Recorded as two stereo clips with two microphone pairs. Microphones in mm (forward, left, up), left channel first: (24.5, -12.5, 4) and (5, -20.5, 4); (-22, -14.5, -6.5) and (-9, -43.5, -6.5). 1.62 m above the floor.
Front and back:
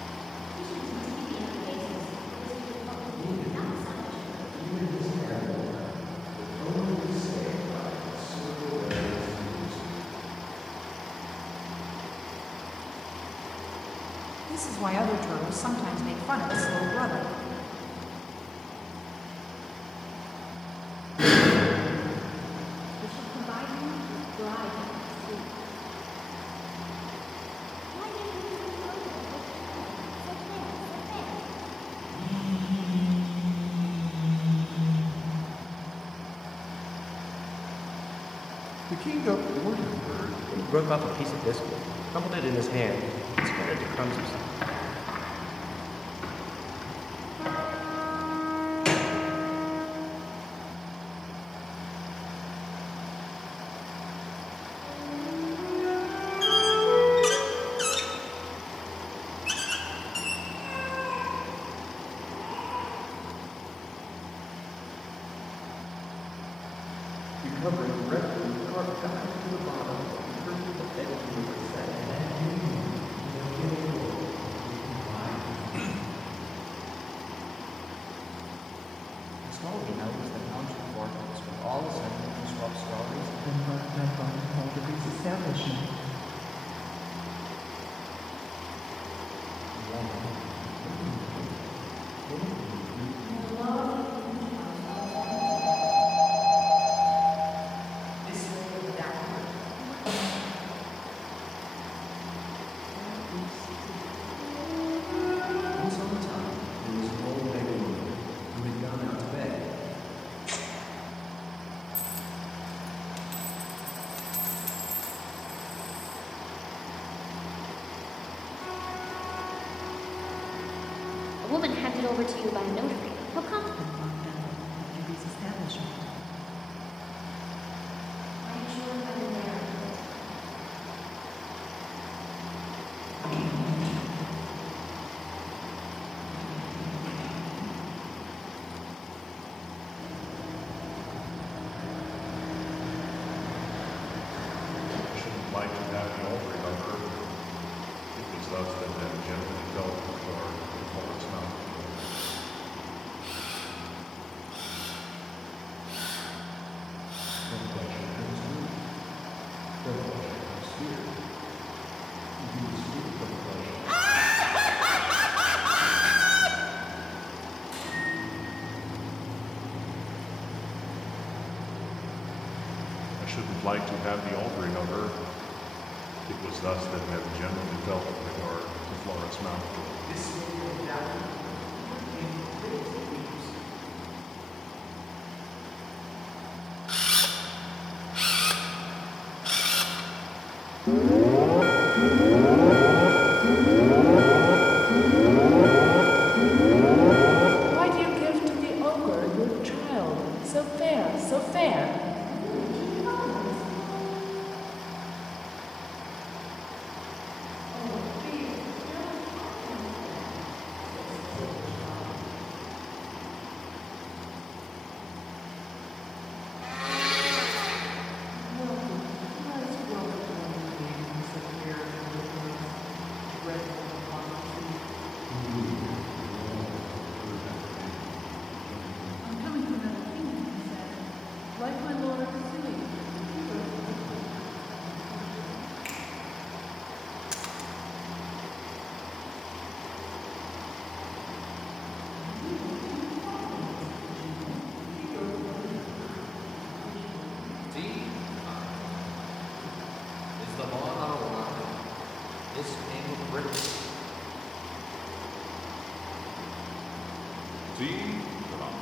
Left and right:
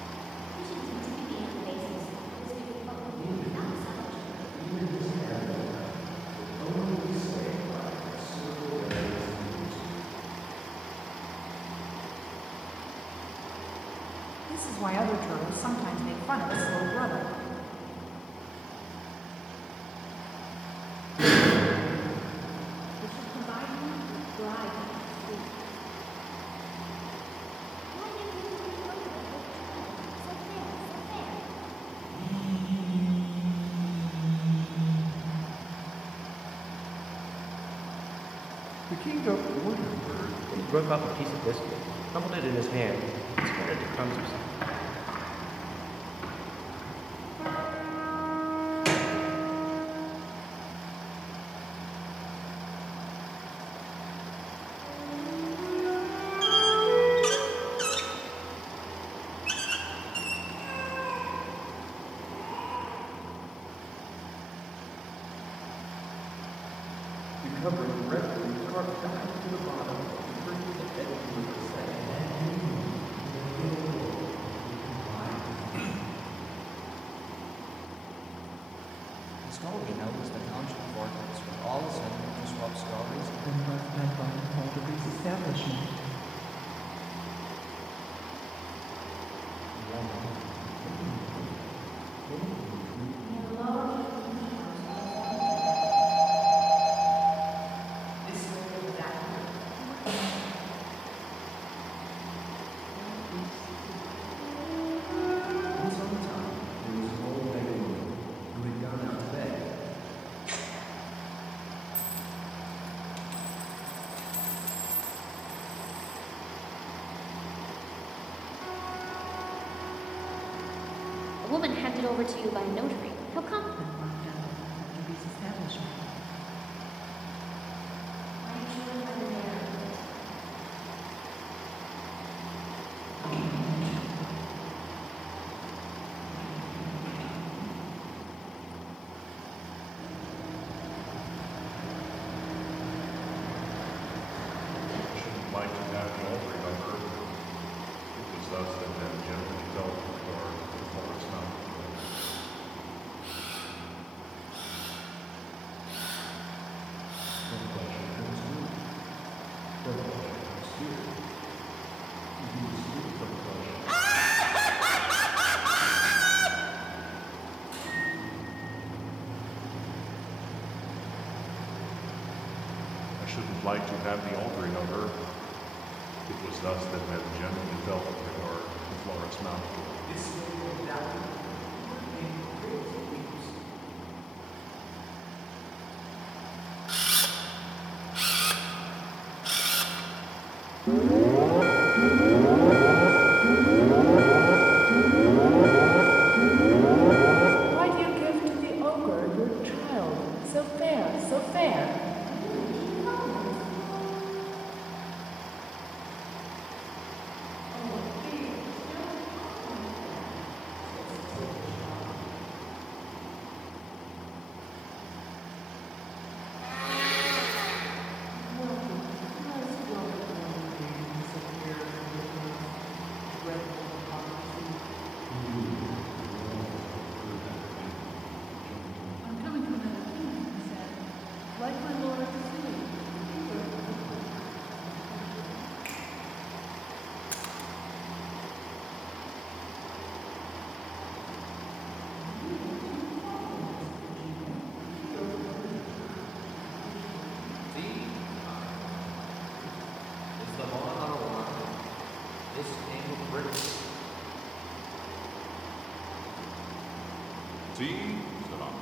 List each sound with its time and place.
0.6 s a woman speaking: 60° left, 3 m
3.2 s a man speaking: 130° left, 3 m
8.9 s a thud: 160° left, 2 m
14.5 s a woman speaking: 120° left, 0.8 m
16.5 s a piano: 100° left, 2 m
21.2 s breathing: 40° left, 1.2 m
23.0 s a woman speaking: 115° left, 0.7 m
27.9 s a woman speaking: 35° left, 1.2 m
32.1 s a phone buzzing: 75° left, 3.5 m
38.9 s a man speaking: 120° left, 0.7 m
40.5 s a man speaking: 30° right, 0.6 m
43.4 s typing on a keyboard: 95° left, 1.4 m
47.4 s a trumpet: 85° left, 1.9 m
48.9 s a gunshot: 40° left, 0.7 m
54.8 s a flute: 40° left, 2 m
56.4 s a squeak: 100° left, 0.6 m
60.5 s a cat meowing: 145° left, 3 m
67.4 s a man speaking: 50° left, 1.3 m
71.9 s a man speaking: 145° left, 2 m
75.7 s throat clearing: 75° left, 0.6 m
79.4 s a man speaking: 150° right, 0.9 m
83.4 s a woman speaking: 165° left, 0.5 m
89.7 s a man speaking: 25° right, 1.1 m
93.2 s a woman speaking: 115° left, 3.5 m
94.9 s a phone ringing: 30° left, 2.0 m
98.2 s a man speaking: 75° left, 2.5 m
100.1 s a snare drum: 120° left, 1.9 m
103.0 s a woman speaking: 65° left, 0.8 m
104.3 s a flute: 140° left, 3.5 m
105.7 s a man speaking: 100° left, 1.4 m
110.5 s tearing paper: 50° right, 1.1 m
112.0 s a dropped coin: 95° left, 0.9 m
118.6 s a trumpet: 70° right, 1.7 m
121.4 s a woman speaking: 120° right, 0.6 m
123.7 s a woman speaking: 75° left, 0.8 m
128.4 s a woman speaking: 160° left, 3 m
133.1 s a drawer: 115° left, 2 m
140.0 s running footsteps: 115° left, 1.7 m; by 145.0 s 135° left, 3.5 m
145.1 s a man speaking: 5° right, 1.1 m
151.9 s a camera shutter: 85° left, 2 m
157.5 s a man speaking: 140° left, 0.9 m
163.8 s laughter: 165° right, 0.7 m
167.7 s a microwave: 120° left, 3 m
173.2 s a man speaking: 55° left, 0.6 m
180.1 s a man speaking: 140° left, 2 m
186.9 s a camera shutter: 35° left, 0.6 m
190.9 s an alarm: 50° left, 0.7 m
197.7 s a woman speaking: 80° right, 0.9 m
202.2 s a woman speaking: 160° left, 3 m
203.8 s a guitar: 80° left, 1.8 m
207.7 s a woman speaking: 60° left, 2.5 m
211.3 s tapping: 80° right, 1.3 m
216.6 s a blender: 155° left, 0.8 m
218.3 s a woman speaking: 160° left, 1.4 m
225.3 s a man speaking: 40° left, 1.7 m
229.2 s a woman speaking: 45° left, 1.1 m
233.1 s a man speaking: 145° left, 1.7 m
235.8 s a finger snap: 110° left, 1.4 m
237.3 s a splash: 145° left, 0.6 m
242.1 s a woman speaking: 125° left, 3.5 m
244.8 s a man speaking: 145° left, 3 m
247.7 s a man speaking: 115° left, 1.3 m
253.5 s a crack: 70° left, 2.5 m
257.8 s a man speaking: 165° right, 0.7 m